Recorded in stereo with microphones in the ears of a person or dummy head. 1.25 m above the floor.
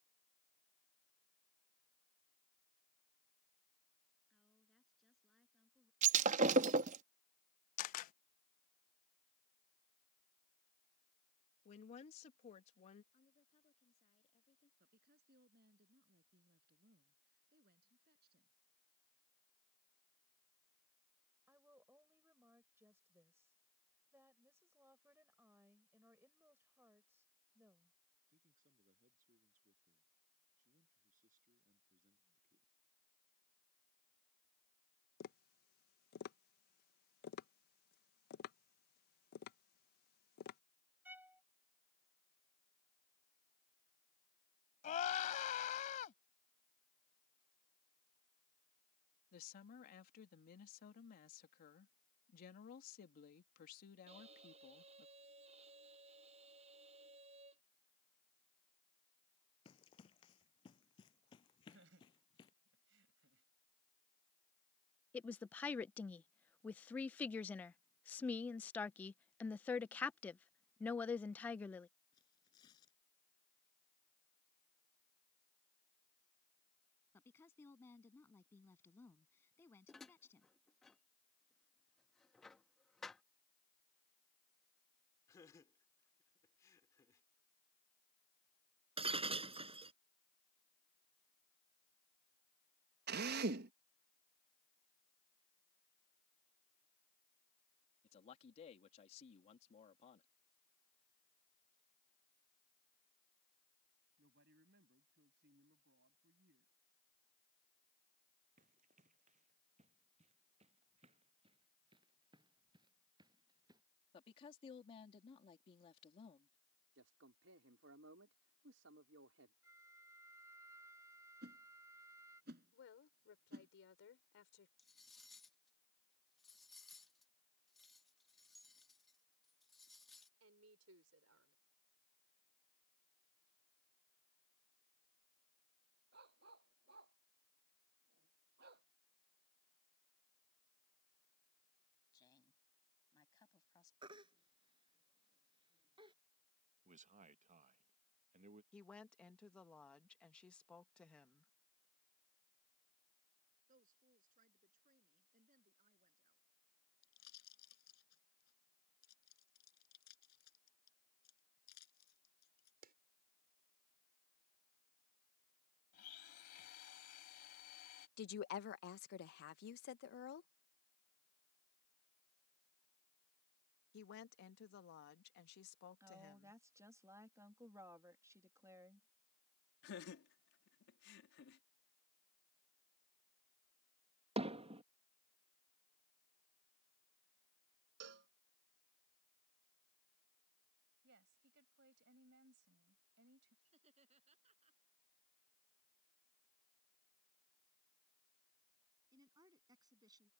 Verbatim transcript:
Oh, that's just like Uncle When one supports one On the Republican side, everything. But because the old man did not like being left alone, they went and fetched him. I will only remark just this, that Missus Lawford and I, in our inmost hearts, know. Taking some of the head servants with her, she went to her sister and presented the cake. The summer after the Minnesota Massacre, General Sibley pursued our people. It was the pirate dinghy, with three figures in her, Smee and Starkey, and the third a captive, no other than Tiger Lily. But because the old man did not like being left alone, they went and fetched him. It's a lucky day which I see you once more upon it. Nobody remembered to have seen them abroad for years. But because the old man did not like being left alone, just compare him for a moment with some of your heavy. Well, replied the other, after... And me too, said Aramis. Jane, my cup of prosperity. It was high tide, and there was... He went into the lodge, and she spoke to him. Those fools tried to betray me, and then the eye went out. Did you ever ask her to have you, said the Earl? He went into the lodge, and she spoke to him. Oh, that's just like Uncle Robert, she declared. Yes, he could play to any Manson, any tune. In an art exhibition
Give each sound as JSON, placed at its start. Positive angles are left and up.
{"t": 4.3, "sound": "a woman speaking", "side_deg": 0}
{"t": 6.0, "sound": "breaking glass", "side_deg": -45}
{"t": 7.8, "sound": "a camera shutter", "side_deg": 40}
{"t": 11.7, "sound": "a woman speaking", "side_deg": 45}
{"t": 13.1, "sound": "a woman speaking", "side_deg": 40}
{"t": 14.8, "sound": "a woman speaking", "side_deg": -55}
{"t": 21.5, "sound": "a woman speaking", "side_deg": -15}
{"t": 28.3, "sound": "a man speaking", "side_deg": -45}
{"t": 35.2, "sound": "tapping", "side_deg": 50}
{"t": 41.0, "sound": "a violin", "side_deg": -10}
{"t": 44.8, "sound": "a scream", "side_deg": 50}
{"t": 49.3, "sound": "a woman speaking", "side_deg": 55}
{"t": 54.1, "sound": "a violin", "side_deg": -35}
{"t": 59.6, "sound": "running footsteps", "side_deg": 30}
{"t": 61.7, "sound": "laughter", "side_deg": -70}
{"t": 65.1, "sound": "a woman speaking", "side_deg": 10}
{"t": 72.1, "sound": "tearing paper", "side_deg": 25}
{"t": 77.1, "sound": "a woman speaking", "side_deg": 15}
{"t": 79.9, "sound": "dishes clattering", "side_deg": 5}
{"t": 85.3, "sound": "laughter", "side_deg": 20}
{"t": 89.0, "sound": "breaking glass", "side_deg": -30}
{"t": 93.1, "sound": "a drill", "side_deg": -60}
{"t": 98.0, "sound": "a man speaking", "side_deg": 40}
{"t": 104.2, "sound": "a man speaking", "side_deg": -65}
{"t": 108.6, "sound": "running footsteps", "side_deg": -45}
{"t": 114.1, "sound": "a woman speaking", "side_deg": 35}
{"t": 117.0, "sound": "a man speaking", "side_deg": -75}
{"t": 119.6, "sound": "a flute", "side_deg": -15}
{"t": 121.4, "sound": "a whoosh", "side_deg": -60}
{"t": 122.7, "sound": "a woman speaking", "side_deg": 65}
{"t": 124.8, "sound": "cutlery clinking", "side_deg": 0}
{"t": 130.4, "sound": "a woman speaking", "side_deg": -90}
{"t": 136.1, "sound": "a dog barking", "side_deg": -55}
{"t": 142.1, "sound": "a woman speaking", "side_deg": 25}
{"t": 144.0, "sound": "a baby crying", "side_deg": -25}
{"t": 146.8, "sound": "a man speaking", "side_deg": -45}
{"t": 148.7, "sound": "a woman speaking", "side_deg": 5}
{"t": 153.7, "sound": "a woman speaking", "side_deg": -50}
{"t": 157.0, "sound": "a pop", "side_deg": 65}
{"t": 162.8, "sound": "a clap", "side_deg": -50}
{"t": 165.9, "sound": "a blender", "side_deg": 55}
{"t": 168.2, "sound": "a woman speaking", "side_deg": 55}
{"t": 173.9, "sound": "a woman speaking", "side_deg": 60}
{"t": 176.0, "sound": "a woman speaking", "side_deg": -15}
{"t": 179.8, "sound": "laughter", "side_deg": 60}
{"t": 184.4, "sound": "hammering", "side_deg": -35}
{"t": 188.0, "sound": "a cowbell", "side_deg": -65}
{"t": 191.0, "sound": "a woman speaking", "side_deg": -65}
{"t": 193.7, "sound": "laughter", "side_deg": -40}
{"t": 199.1, "sound": "a woman speaking", "side_deg": -20}